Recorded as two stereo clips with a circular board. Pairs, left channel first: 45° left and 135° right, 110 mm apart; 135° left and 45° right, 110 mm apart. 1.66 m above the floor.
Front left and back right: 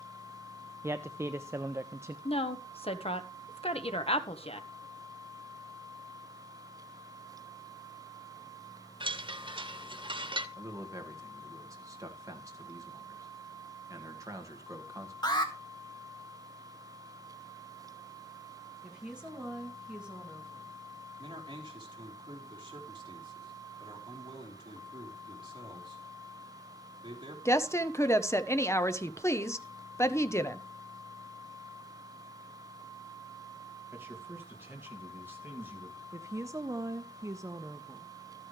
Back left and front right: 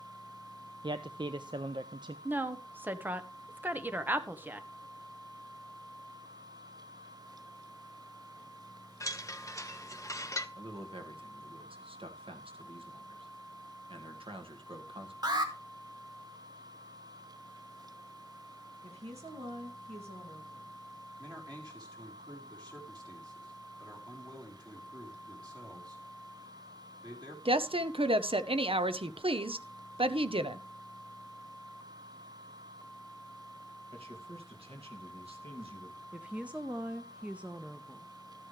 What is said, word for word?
Yet to feed a cylinder continue. No, said Trot. It's got to eat our apples yet. A little of everything in the woods is stuck fast to these walkers, and their trousers grow constantly. If he's alive, he's all over. Men are anxious to improve their circumstances, but are unwilling to improve themselves. They therefore... Destin could have set any hours he pleased, but he didn't. That's your first attention to these things you would... If he's alive, he's honorable.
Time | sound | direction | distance
0.8 | a man speaking | 75° right | 0.5 m
2.2 | a woman speaking | 25° left | 1.1 m
9.0 | a chime | 165° right | 0.9 m
10.6 | a man speaking | 75° right | 1.9 m
15.2 | an alarm | straight ahead | 1.8 m
18.8 | a woman speaking | 55° right | 2.5 m
21.2 | a man speaking | 95° right | 4 m
27.4 | a woman speaking | 15° right | 0.8 m
33.9 | a man speaking | 65° right | 2.5 m
36.1 | a woman speaking | 115° right | 0.7 m